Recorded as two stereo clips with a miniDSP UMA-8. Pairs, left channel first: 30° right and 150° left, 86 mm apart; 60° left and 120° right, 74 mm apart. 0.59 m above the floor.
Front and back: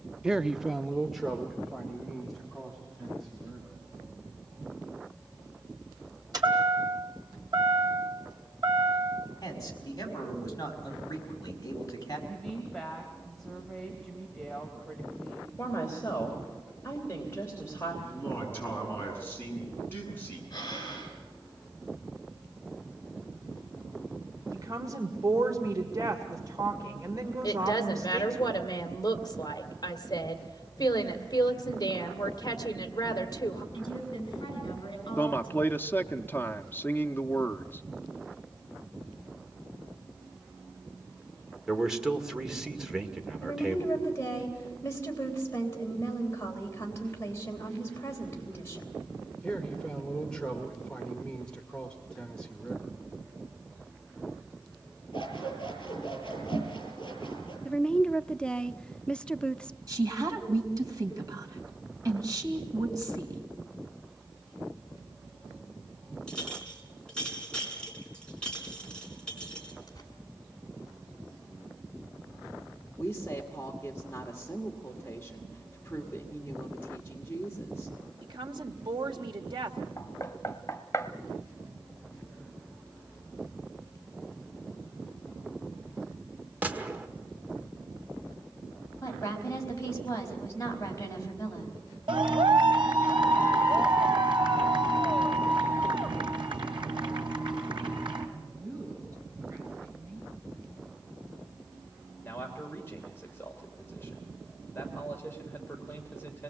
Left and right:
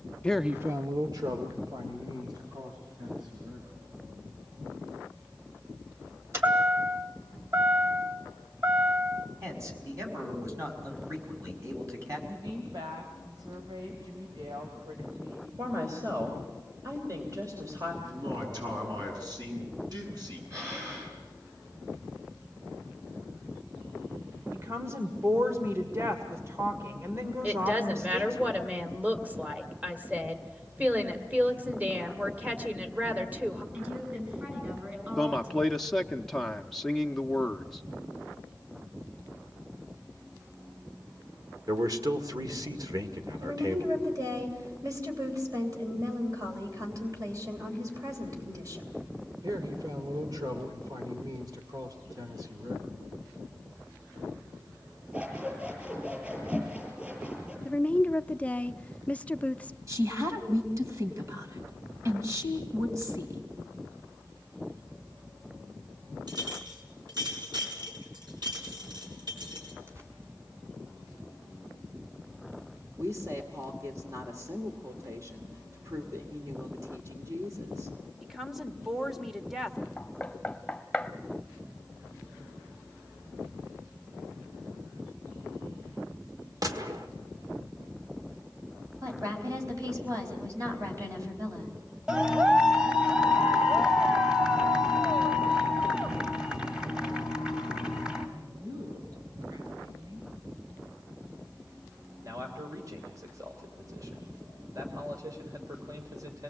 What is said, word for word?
Here he found a little trouble finding means across the Tennessee River. Hence, the Emperor was not unfrequently able to catch. Leaned back and surveyed Jimmy Dale critically. For myself, I think just as hot. My time I have seen doozy. He comes and bores me to death with talking, and then goes it off. It doesn't matter what a man looks like, I said, feeling that Felix and Dan were catching it rather too hard. And you have been fretting over it all. Thumb, I played a second time, singing the words. There were still three seats vacant at our table. The remainder of the day, Mister Booth spent in melancholy contemplation on his present condition. Here he found a little trouble finding means to cross the Tennessee River. The remainder of the day, Mister Booth's... She had a week to think about it, and she would see. We say Paul gives not a single quotation to prove that he knew of a teaching Jesus. He comes and bores me to death. What rapid as the pace was, it was not rapid enough for Milla. Now, after reaching his exalted position, that politician had proclaimed his intention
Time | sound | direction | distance
0.2 | a man speaking | 90° left | 0.7 m
6.3 | a chime | 175° right | 3 m
9.4 | a man speaking | 75° right | 5 m
12.3 | a woman speaking | 115° right | 3 m
15.6 | a woman speaking | 85° right | 3 m
18.0 | a man speaking | 95° right | 8 m
20.5 | breathing | 70° right | 8 m
24.5 | a woman speaking | 170° right | 1.8 m
27.4 | a woman speaking | 55° right | 2 m
33.7 | a woman speaking | 55° right | 7 m
35.2 | a man speaking | 15° right | 0.6 m
41.7 | a man speaking | 125° right | 2 m
43.4 | a woman speaking | 85° right | 3 m
49.4 | a man speaking | 105° right | 1.7 m
55.1 | scissors | 50° right | 7 m
57.6 | a woman speaking | 30° left | 0.6 m
59.9 | a woman speaking | 165° right | 3 m
66.3 | a clink | 110° right | 4.5 m
69.9 | tearing paper | 70° right | 2.5 m
73.0 | a woman speaking | 85° right | 1.9 m
78.2 | a woman speaking | 155° left | 1.6 m
80.0 | knocking | 10° right | 1.1 m
86.6 | a gunshot | 140° right | 1.6 m
89.0 | a woman speaking | 85° right | 4 m
92.1 | a clap | 160° left | 2.5 m
98.4 | a woman speaking | 155° right | 9.5 m
102.2 | a man speaking | 90° right | 2 m